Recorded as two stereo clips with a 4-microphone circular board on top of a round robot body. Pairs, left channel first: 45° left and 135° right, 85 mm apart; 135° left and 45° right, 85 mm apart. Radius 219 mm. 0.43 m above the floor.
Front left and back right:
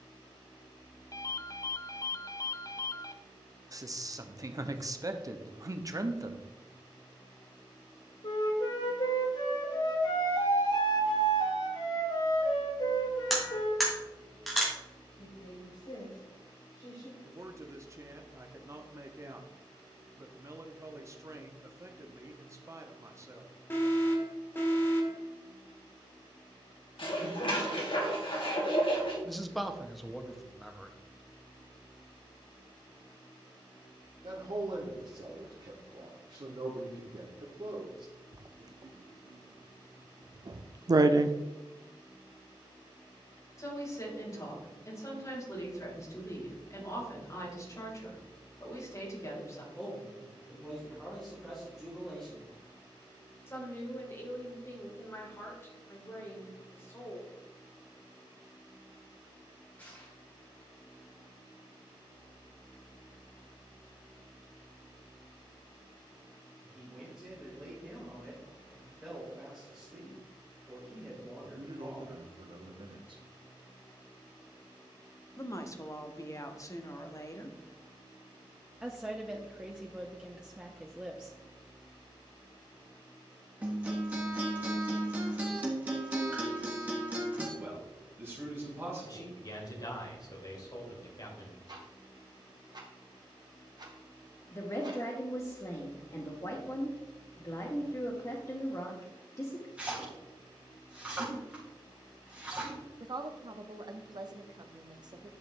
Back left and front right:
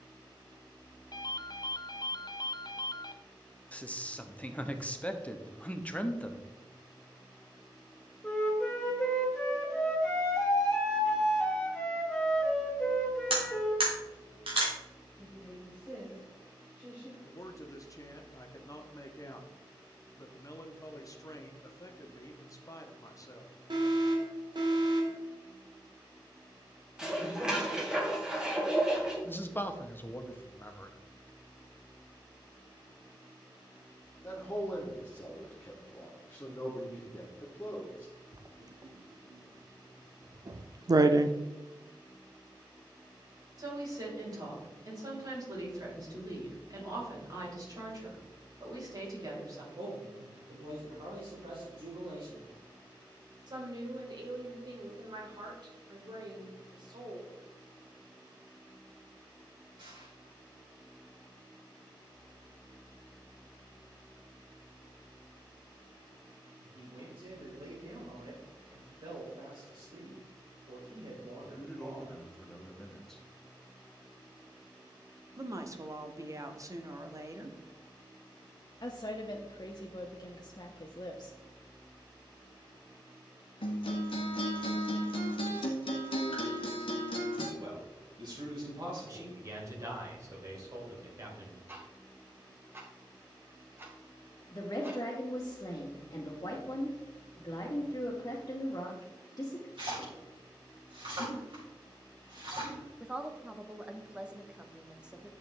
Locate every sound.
1.1 s a ringtone: 95° left, 0.8 m
3.7 s a man speaking: 155° right, 1.2 m
8.2 s a flute: 50° left, 3 m
13.3 s cutlery clinking: 45° right, 2.5 m
15.2 s a woman speaking: 20° left, 3.5 m
17.2 s a man speaking: 175° left, 1.2 m
23.7 s an alarm: 20° right, 2 m
27.0 s dishes clattering: 35° left, 2.5 m
29.2 s a man speaking: 135° left, 1.3 m
34.2 s a man speaking: 160° right, 1.6 m
38.3 s writing: 90° right, 0.6 m
43.6 s a woman speaking: 5° right, 4 m
49.8 s a man speaking: 40° right, 3 m
53.5 s a woman speaking: 15° right, 2.5 m
59.8 s crushing: 25° right, 4 m
66.6 s a man speaking: 50° right, 3 m
71.4 s a man speaking: 140° right, 2.5 m
75.4 s a woman speaking: straight ahead, 1.3 m
78.8 s a woman speaking: 145° left, 1.0 m
83.6 s a guitar: 155° left, 1.2 m
87.6 s a man speaking: 70° right, 4.5 m
89.0 s a man speaking: 5° left, 3 m
91.7 s ticking: 105° right, 2.0 m
94.5 s a woman speaking: 90° left, 1.5 m
99.8 s a splash: 60° right, 4 m
103.0 s a woman speaking: 120° right, 1.3 m